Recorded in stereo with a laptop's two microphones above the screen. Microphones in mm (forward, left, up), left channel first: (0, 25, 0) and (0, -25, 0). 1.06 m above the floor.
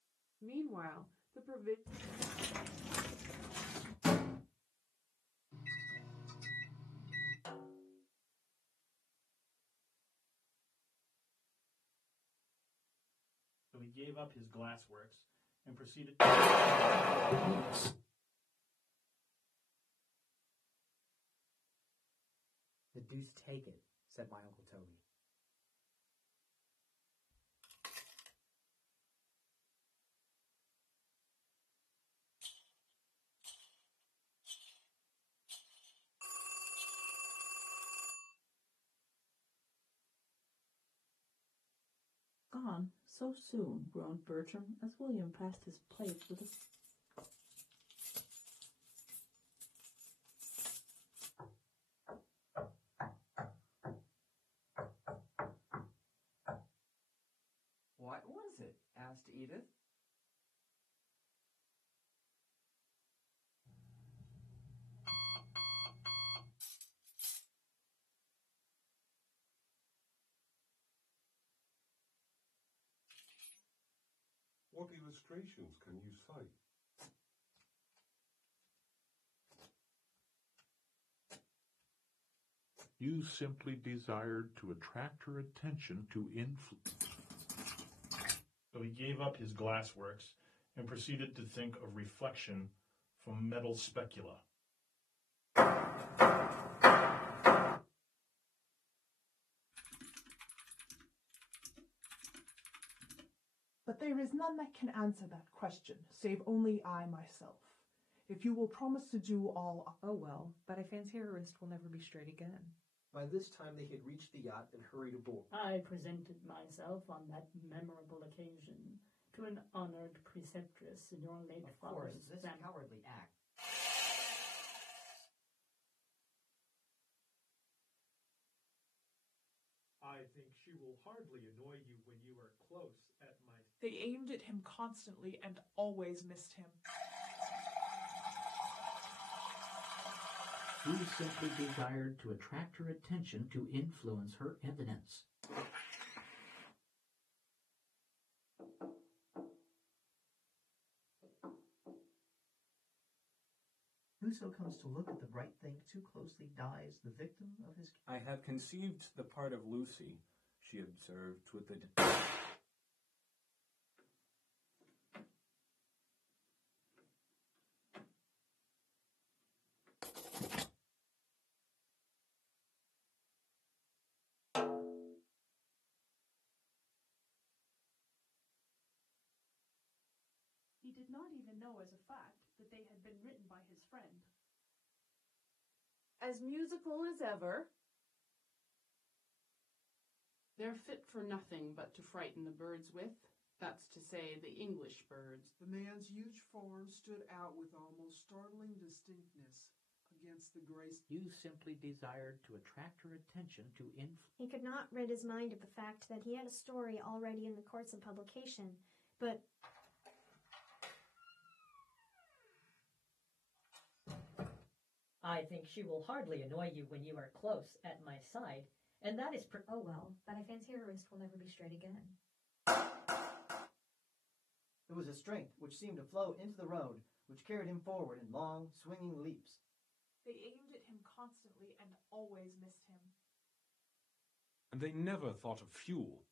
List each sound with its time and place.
0.4 s a woman speaking: 50° right (ahead or behind), 0.6 m
1.9 s footsteps: 25° right (ahead or behind), 1.1 m; by 3.9 s 30° left (ahead or behind), 1.3 m
4.0 s a door slam: 15° right (ahead or behind), 0.6 m
5.5 s a microwave: 55° left (ahead or behind), 1.8 m
7.5 s a snare drum: 60° left (ahead or behind), 0.6 m
13.7 s a man speaking: 65° left (ahead or behind), 1.6 m
16.2 s a drill: 30° left (ahead or behind), 0.7 m
22.9 s a man speaking: 80° right, 0.6 m
27.3 s a crack: 40° right (ahead or behind), 0.9 m
32.4 s a rattle: 25° left (ahead or behind), 0.9 m
36.2 s a phone ringing: 60° right (ahead or behind), 0.5 m
42.5 s a woman speaking: 70° left (ahead or behind), 0.9 m
45.5 s keys jangling: 15° left (ahead or behind), 0.6 m
51.4 s knocking: 65° left (ahead or behind), 1.6 m
58.0 s a woman speaking: 45° left (ahead or behind), 1.4 m
63.6 s an alarm clock: 60° left (ahead or behind), 1.7 m
66.6 s cutlery clinking: 25° right (ahead or behind), 1.1 m
73.1 s keys jangling: 65° left (ahead or behind), 1.6 m
74.7 s a man speaking: 70° left (ahead or behind), 1.3 m
77.0 s tape being pulled: 75° left (ahead or behind), 1.4 m
83.0 s a man speaking: 40° right (ahead or behind), 0.5 m
86.8 s dripping: 60° left (ahead or behind), 1.7 m
88.7 s a man speaking: 30° left (ahead or behind), 1.0 m
95.6 s hammering: 60° left (ahead or behind), 0.8 m
99.7 s typing on a keyboard: 15° right (ahead or behind), 0.5 m
103.9 s a woman speaking: 25° left (ahead or behind), 0.6 m
110.0 s a woman speaking: 40° right (ahead or behind), 0.6 m
113.1 s a man speaking: 75° left (ahead or behind), 1.2 m
115.5 s a woman speaking: 75° left (ahead or behind), 1.4 m
121.6 s a man speaking: 65° left (ahead or behind), 1.7 m
123.6 s sawing: 70° left (ahead or behind), 1.0 m
130.0 s a woman speaking: 60° left (ahead or behind), 1.4 m
133.8 s a woman speaking: 10° right (ahead or behind), 0.6 m
136.8 s a running tap: 35° left (ahead or behind), 1.2 m
140.8 s a man speaking: 35° right (ahead or behind), 1.2 m
145.4 s a squeak: 55° left (ahead or behind), 0.7 m
148.6 s knocking: 35° right (ahead or behind), 0.8 m
154.2 s a man speaking: 50° left (ahead or behind), 1.9 m
158.1 s a man speaking: 70° right (ahead or behind), 0.7 m
162.0 s a gunshot: 40° right (ahead or behind), 0.5 m
164.0 s a drawer: 15° right (ahead or behind), 0.8 m
170.0 s writing: 5° left (ahead or behind), 0.5 m
174.6 s a snare drum: centre (ahead or behind), 0.6 m
180.8 s a woman speaking: 55° left (ahead or behind), 1.7 m
186.2 s a woman speaking: 55° right (ahead or behind), 0.7 m
190.6 s a woman speaking: 35° left (ahead or behind), 1.2 m
195.6 s a woman speaking: 35° left (ahead or behind), 1.0 m
201.1 s a man speaking: 40° right (ahead or behind), 0.6 m
204.4 s a woman speaking: 40° left (ahead or behind), 0.6 m
209.6 s a squeak: 85° left, 1.3 m
215.2 s a woman speaking: 20° left (ahead or behind), 0.8 m
219.7 s a woman speaking: 55° left (ahead or behind), 1.5 m
222.7 s a clap: 65° right (ahead or behind), 0.7 m
224.9 s a man speaking: 15° left (ahead or behind), 0.8 m
230.2 s a woman speaking: 50° left (ahead or behind), 1.2 m
234.7 s a man speaking: centre (ahead or behind), 0.5 m